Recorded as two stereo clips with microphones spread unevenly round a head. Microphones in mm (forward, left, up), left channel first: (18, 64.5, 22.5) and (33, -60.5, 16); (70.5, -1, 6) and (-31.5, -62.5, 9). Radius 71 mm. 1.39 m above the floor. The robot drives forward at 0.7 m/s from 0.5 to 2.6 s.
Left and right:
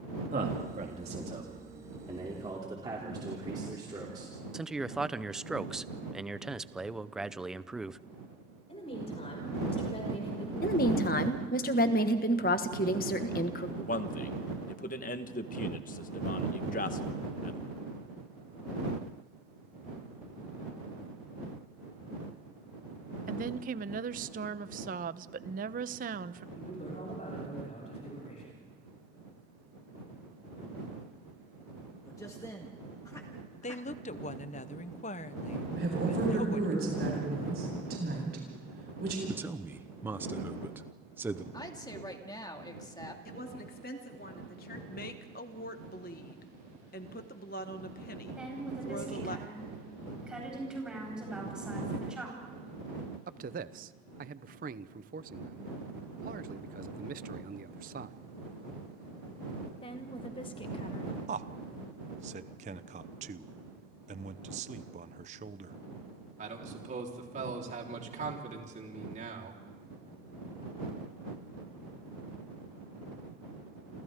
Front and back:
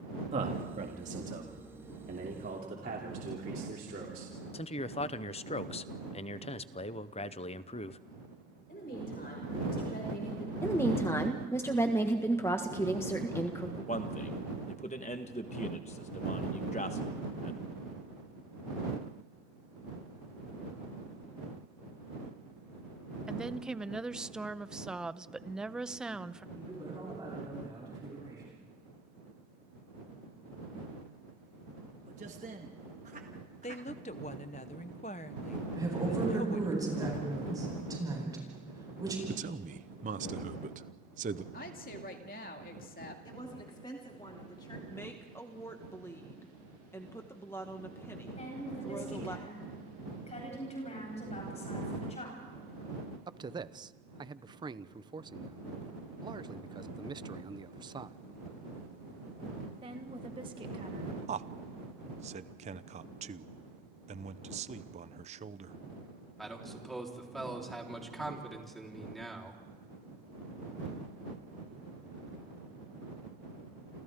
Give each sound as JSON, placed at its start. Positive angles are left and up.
{"t": 0.3, "sound": "a man speaking", "azimuth_deg": -120, "distance_m": 1.9}
{"t": 4.5, "sound": "a man speaking", "azimuth_deg": 0, "distance_m": 0.8}
{"t": 8.7, "sound": "a woman speaking", "azimuth_deg": 55, "distance_m": 6.0}
{"t": 10.6, "sound": "a woman speaking", "azimuth_deg": 105, "distance_m": 1.7}
{"t": 13.8, "sound": "a man speaking", "azimuth_deg": 80, "distance_m": 1.3}
{"t": 23.3, "sound": "a woman speaking", "azimuth_deg": -65, "distance_m": 0.8}
{"t": 26.6, "sound": "a man speaking", "azimuth_deg": 145, "distance_m": 9.5}
{"t": 32.1, "sound": "a man speaking", "azimuth_deg": 165, "distance_m": 1.5}
{"t": 33.6, "sound": "a woman speaking", "azimuth_deg": 70, "distance_m": 0.9}
{"t": 35.8, "sound": "a woman speaking", "azimuth_deg": -90, "distance_m": 9.5}
{"t": 39.3, "sound": "a man speaking", "azimuth_deg": -155, "distance_m": 0.8}
{"t": 41.5, "sound": "a woman speaking", "azimuth_deg": 40, "distance_m": 2.5}
{"t": 43.2, "sound": "a woman speaking", "azimuth_deg": 95, "distance_m": 3.0}
{"t": 44.9, "sound": "a woman speaking", "azimuth_deg": 105, "distance_m": 1.7}
{"t": 48.4, "sound": "a woman speaking", "azimuth_deg": 0, "distance_m": 10.0}
{"t": 53.3, "sound": "a man speaking", "azimuth_deg": -95, "distance_m": 0.8}
{"t": 59.8, "sound": "a woman speaking", "azimuth_deg": 155, "distance_m": 1.5}
{"t": 61.3, "sound": "a man speaking", "azimuth_deg": -120, "distance_m": 0.7}
{"t": 66.4, "sound": "a man speaking", "azimuth_deg": -60, "distance_m": 4.0}